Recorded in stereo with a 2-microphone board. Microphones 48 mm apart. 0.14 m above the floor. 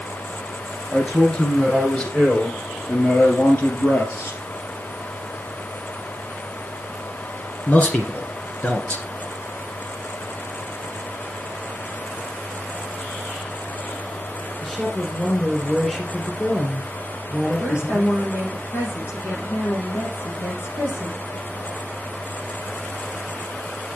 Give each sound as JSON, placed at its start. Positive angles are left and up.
{"t": 0.9, "sound": "a man speaking", "side_deg": 20, "distance_m": 5.0}
{"t": 7.7, "sound": "a man speaking", "side_deg": 30, "distance_m": 1.8}
{"t": 14.6, "sound": "a woman speaking", "side_deg": 10, "distance_m": 2.0}
{"t": 17.6, "sound": "a woman speaking", "side_deg": 70, "distance_m": 6.0}